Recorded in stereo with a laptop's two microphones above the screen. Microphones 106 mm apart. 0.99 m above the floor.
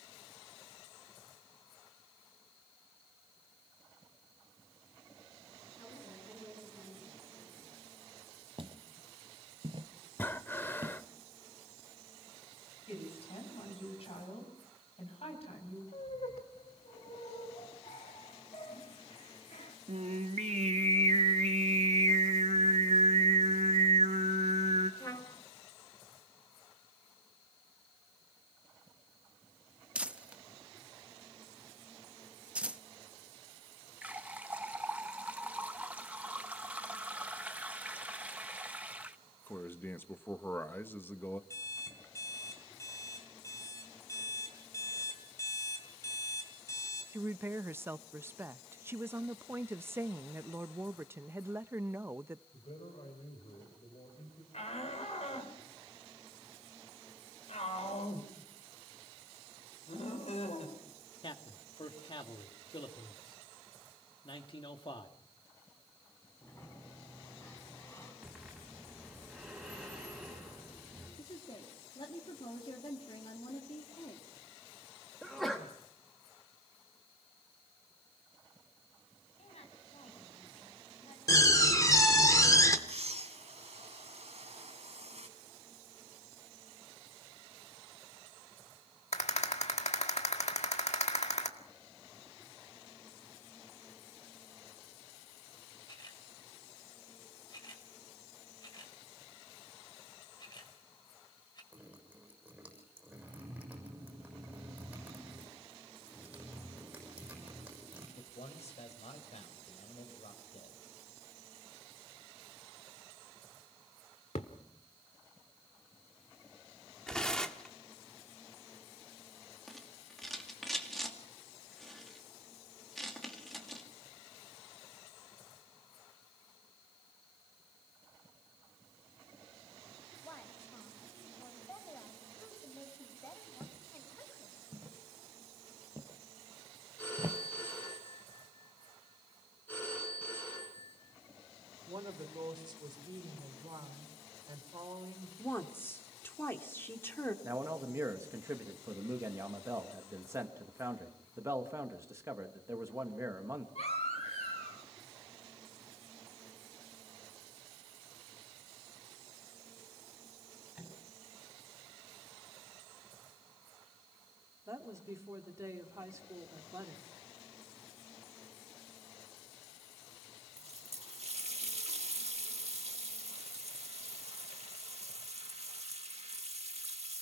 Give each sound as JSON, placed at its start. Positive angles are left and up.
{"t": 5.8, "sound": "a woman speaking", "side_deg": 25, "distance_m": 9.0}
{"t": 8.6, "sound": "footsteps", "side_deg": -50, "distance_m": 2.0}
{"t": 10.2, "sound": "breathing", "side_deg": 20, "distance_m": 0.7}
{"t": 12.9, "sound": "a woman speaking", "side_deg": 60, "distance_m": 7.0}
{"t": 15.9, "sound": "laughter", "side_deg": 75, "distance_m": 2.0}
{"t": 19.9, "sound": "singing", "side_deg": -75, "distance_m": 1.4}
{"t": 25.0, "sound": "a trumpet", "side_deg": 30, "distance_m": 0.7}
{"t": 29.9, "sound": "crumpling", "side_deg": -10, "distance_m": 0.5}
{"t": 34.0, "sound": "a running tap", "side_deg": -15, "distance_m": 0.6}
{"t": 39.5, "sound": "a man speaking", "side_deg": 20, "distance_m": 1.2}
{"t": 41.5, "sound": "an alarm clock", "side_deg": 30, "distance_m": 2.5}
{"t": 47.1, "sound": "a woman speaking", "side_deg": -20, "distance_m": 0.6}
{"t": 52.5, "sound": "a man speaking", "side_deg": 60, "distance_m": 5.0}
{"t": 54.5, "sound": "a shout", "side_deg": 75, "distance_m": 5.0}
{"t": 61.2, "sound": "a man speaking", "side_deg": 45, "distance_m": 2.5}
{"t": 66.4, "sound": "a sliding door", "side_deg": 25, "distance_m": 4.0}
{"t": 68.2, "sound": "breathing", "side_deg": 0, "distance_m": 7.5}
{"t": 71.2, "sound": "a woman speaking", "side_deg": 55, "distance_m": 2.5}
{"t": 75.2, "sound": "a sneeze", "side_deg": 0, "distance_m": 1.1}
{"t": 79.4, "sound": "a woman speaking", "side_deg": 75, "distance_m": 6.5}
{"t": 81.3, "sound": "a door slam", "side_deg": 30, "distance_m": 2.5}
{"t": 82.9, "sound": "breathing", "side_deg": -70, "distance_m": 2.5}
{"t": 89.1, "sound": "a rattle", "side_deg": 75, "distance_m": 1.8}
{"t": 95.9, "sound": "a camera shutter", "side_deg": 40, "distance_m": 5.0}
{"t": 101.7, "sound": "dripping", "side_deg": -10, "distance_m": 6.5}
{"t": 108.2, "sound": "a man speaking", "side_deg": 75, "distance_m": 4.5}
{"t": 114.3, "sound": "a thud", "side_deg": 80, "distance_m": 1.4}
{"t": 117.1, "sound": "tearing paper", "side_deg": 5, "distance_m": 1.1}
{"t": 119.7, "sound": "a rattle", "side_deg": 0, "distance_m": 2.5}
{"t": 130.2, "sound": "a woman speaking", "side_deg": 20, "distance_m": 5.0}
{"t": 133.6, "sound": "footsteps", "side_deg": -20, "distance_m": 3.5}
{"t": 137.0, "sound": "a phone ringing", "side_deg": 15, "distance_m": 6.0}
{"t": 141.9, "sound": "a woman speaking", "side_deg": -45, "distance_m": 2.5}
{"t": 145.4, "sound": "a woman speaking", "side_deg": 20, "distance_m": 2.0}
{"t": 147.4, "sound": "a man speaking", "side_deg": -25, "distance_m": 1.6}
{"t": 153.8, "sound": "a baby crying", "side_deg": 70, "distance_m": 5.5}
{"t": 160.8, "sound": "a microwave", "side_deg": -10, "distance_m": 7.0}
{"t": 164.7, "sound": "a woman speaking", "side_deg": -25, "distance_m": 2.5}
{"t": 170.6, "sound": "a running tap", "side_deg": -70, "distance_m": 1.3}